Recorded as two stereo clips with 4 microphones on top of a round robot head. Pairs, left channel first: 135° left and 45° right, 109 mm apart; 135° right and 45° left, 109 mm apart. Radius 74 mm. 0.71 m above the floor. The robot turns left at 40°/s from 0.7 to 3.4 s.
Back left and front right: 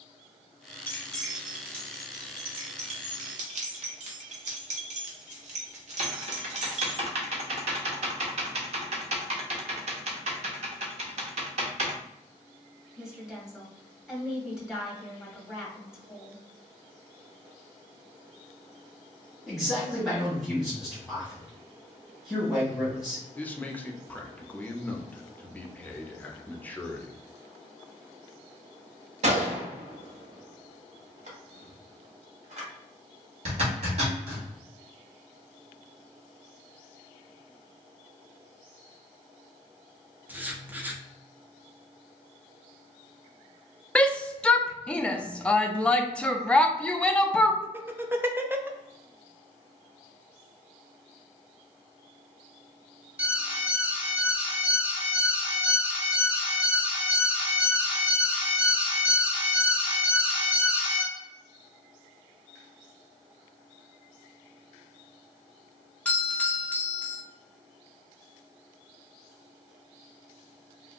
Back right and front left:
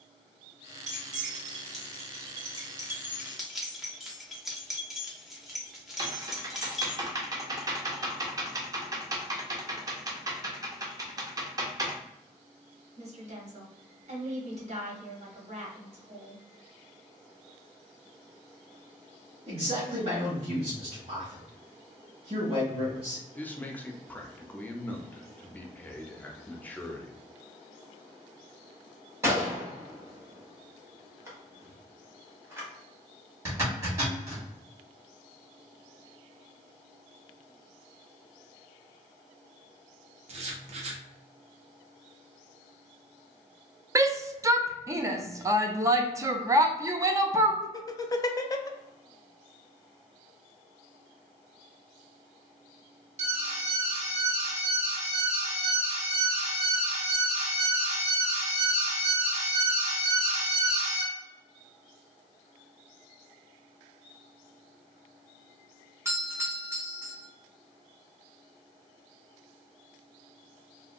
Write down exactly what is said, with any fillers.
Mister Denzil, and leave me to die here like a rat in its hole. Exactly my own views, Mister Moffat. Here, White Grimace. This makes it practically a note to be paid at maturity. Mister Penis, I'd like to wrap you in a bur-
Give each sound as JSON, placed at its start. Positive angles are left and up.
{"t": 0.9, "sound": "keys jangling", "azimuth_deg": 60, "distance_m": 1.0}
{"t": 6.0, "sound": "typing on a keyboard", "azimuth_deg": -15, "distance_m": 0.5}
{"t": 13.0, "sound": "a woman speaking", "azimuth_deg": 35, "distance_m": 1.5}
{"t": 19.5, "sound": "a man speaking", "azimuth_deg": 40, "distance_m": 1.6}
{"t": 23.4, "sound": "a man speaking", "azimuth_deg": 180, "distance_m": 0.6}
{"t": 29.2, "sound": "a gunshot", "azimuth_deg": -25, "distance_m": 1.2}
{"t": 33.5, "sound": "a zipper", "azimuth_deg": -20, "distance_m": 1.8}
{"t": 40.3, "sound": "writing", "azimuth_deg": 25, "distance_m": 0.6}
{"t": 44.0, "sound": "a shout", "azimuth_deg": 65, "distance_m": 0.5}
{"t": 47.6, "sound": "laughter", "azimuth_deg": -105, "distance_m": 0.5}
{"t": 53.2, "sound": "an alarm", "azimuth_deg": 30, "distance_m": 0.9}
{"t": 66.0, "sound": "a doorbell", "azimuth_deg": 75, "distance_m": 1.0}